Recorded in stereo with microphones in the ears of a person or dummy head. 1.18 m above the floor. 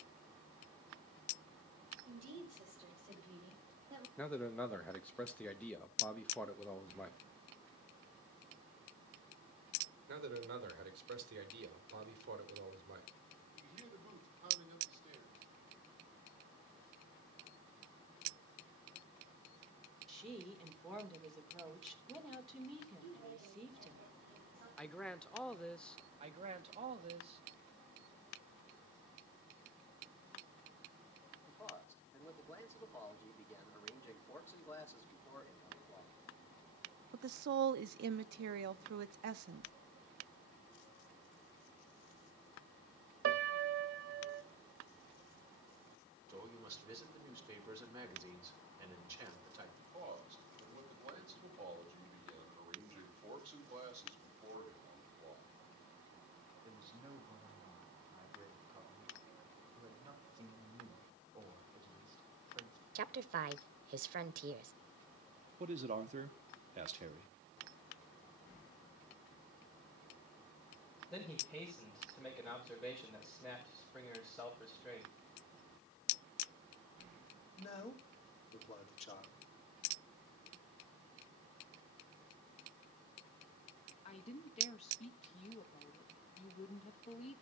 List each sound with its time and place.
2.0 s a woman speaking: 40° right (ahead or behind), 5 m; by 4.1 s 20° right (ahead or behind), 2.5 m
4.2 s a man speaking: 5° left (ahead or behind), 0.8 m
10.1 s a man speaking: 60° right (ahead or behind), 3 m
13.6 s a man speaking: 35° right (ahead or behind), 4 m
20.1 s a woman speaking: centre (ahead or behind), 3 m
23.0 s a woman speaking: 55° right (ahead or behind), 7.5 m
24.8 s a man speaking: 5° left (ahead or behind), 0.7 m
26.2 s a man speaking: 35° right (ahead or behind), 1.4 m
31.5 s a man speaking: 15° left (ahead or behind), 2.5 m
37.1 s a woman speaking: 65° right (ahead or behind), 0.5 m
43.2 s a piano: 80° right, 1.0 m
46.3 s a man speaking: 15° right (ahead or behind), 4 m
49.8 s a man speaking: 30° right (ahead or behind), 6 m
56.6 s a man speaking: 20° right (ahead or behind), 3 m
63.0 s a woman speaking: 50° right (ahead or behind), 0.8 m
65.6 s a man speaking: 35° right (ahead or behind), 0.9 m
71.1 s a man speaking: centre (ahead or behind), 4.5 m
77.6 s a man speaking: 35° left (ahead or behind), 3 m
84.0 s a woman speaking: 35° left (ahead or behind), 1.2 m